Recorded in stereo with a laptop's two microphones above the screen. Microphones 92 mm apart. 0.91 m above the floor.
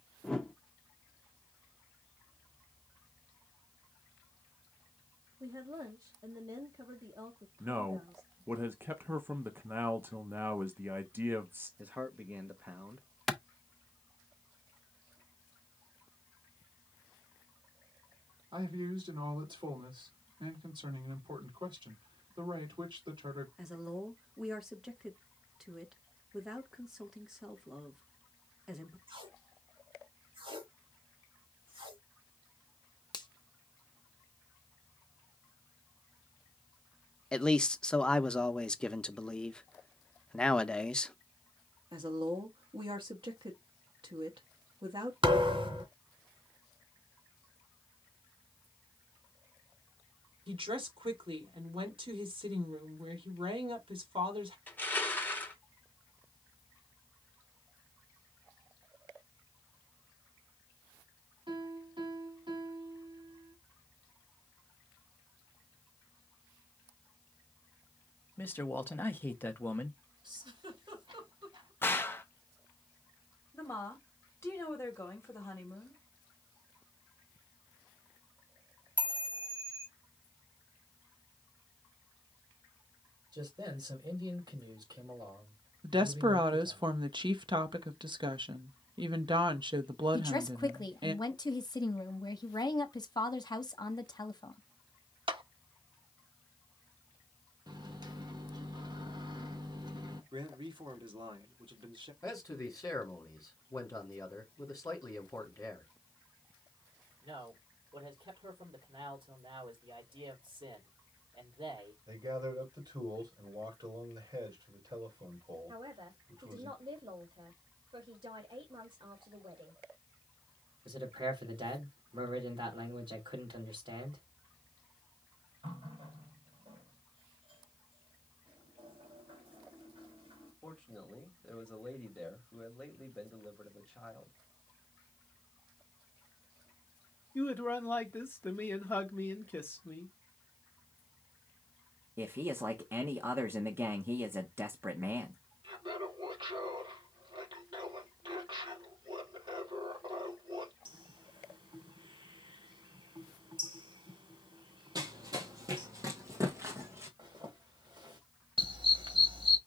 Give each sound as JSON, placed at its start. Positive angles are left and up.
{"t": 0.2, "sound": "a whoosh", "side_deg": 5, "distance_m": 0.7}
{"t": 5.4, "sound": "a woman speaking", "side_deg": -45, "distance_m": 0.9}
{"t": 7.6, "sound": "a man speaking", "side_deg": -20, "distance_m": 0.7}
{"t": 11.8, "sound": "a man speaking", "side_deg": -15, "distance_m": 0.9}
{"t": 13.3, "sound": "a clap", "side_deg": 5, "distance_m": 0.5}
{"t": 18.5, "sound": "a man speaking", "side_deg": -60, "distance_m": 2.5}
{"t": 23.6, "sound": "a woman speaking", "side_deg": -5, "distance_m": 1.2}
{"t": 29.1, "sound": "tape being pulled", "side_deg": -70, "distance_m": 3.0}
{"t": 33.1, "sound": "a finger snap", "side_deg": 50, "distance_m": 0.8}
{"t": 37.3, "sound": "a man speaking", "side_deg": 10, "distance_m": 0.6}
{"t": 41.9, "sound": "a woman speaking", "side_deg": -60, "distance_m": 1.3}
{"t": 45.2, "sound": "a thud", "side_deg": -70, "distance_m": 2.0}
{"t": 50.5, "sound": "a woman speaking", "side_deg": -75, "distance_m": 2.0}
{"t": 54.7, "sound": "crushing", "side_deg": 20, "distance_m": 1.0}
{"t": 61.5, "sound": "a piano", "side_deg": -60, "distance_m": 3.0}
{"t": 68.4, "sound": "a man speaking", "side_deg": 25, "distance_m": 0.7}
{"t": 70.2, "sound": "a giggle", "side_deg": -55, "distance_m": 4.0}
{"t": 71.8, "sound": "a gunshot", "side_deg": 25, "distance_m": 0.6}
{"t": 73.5, "sound": "a woman speaking", "side_deg": 30, "distance_m": 1.6}
{"t": 79.0, "sound": "a chime", "side_deg": -20, "distance_m": 2.0}
{"t": 83.3, "sound": "a man speaking", "side_deg": -50, "distance_m": 3.0}
{"t": 85.8, "sound": "a woman speaking", "side_deg": -55, "distance_m": 0.7}
{"t": 90.1, "sound": "a woman speaking", "side_deg": 50, "distance_m": 1.0}
{"t": 95.3, "sound": "a clap", "side_deg": -65, "distance_m": 0.7}
{"t": 97.7, "sound": "a microwave", "side_deg": -50, "distance_m": 0.9}
{"t": 100.3, "sound": "a man speaking", "side_deg": -65, "distance_m": 1.5}
{"t": 102.2, "sound": "a man speaking", "side_deg": 40, "distance_m": 1.7}
{"t": 107.2, "sound": "a man speaking", "side_deg": -65, "distance_m": 3.0}
{"t": 112.1, "sound": "a man speaking", "side_deg": -50, "distance_m": 3.0}
{"t": 115.7, "sound": "a man speaking", "side_deg": -75, "distance_m": 1.7}
{"t": 120.8, "sound": "a man speaking", "side_deg": -60, "distance_m": 3.0}
{"t": 125.6, "sound": "a running tap", "side_deg": -80, "distance_m": 3.5}
{"t": 130.6, "sound": "a man speaking", "side_deg": 10, "distance_m": 1.8}
{"t": 137.3, "sound": "a man speaking", "side_deg": 25, "distance_m": 0.9}
{"t": 142.2, "sound": "a man speaking", "side_deg": -25, "distance_m": 0.8}
{"t": 145.6, "sound": "laughter", "side_deg": -60, "distance_m": 2.5}
{"t": 150.8, "sound": "a bird", "side_deg": -65, "distance_m": 1.4}
{"t": 154.9, "sound": "running footsteps", "side_deg": -50, "distance_m": 1.3}
{"t": 157.2, "sound": "a zipper", "side_deg": -60, "distance_m": 1.8}
{"t": 158.6, "sound": "a dog barking", "side_deg": -80, "distance_m": 2.0}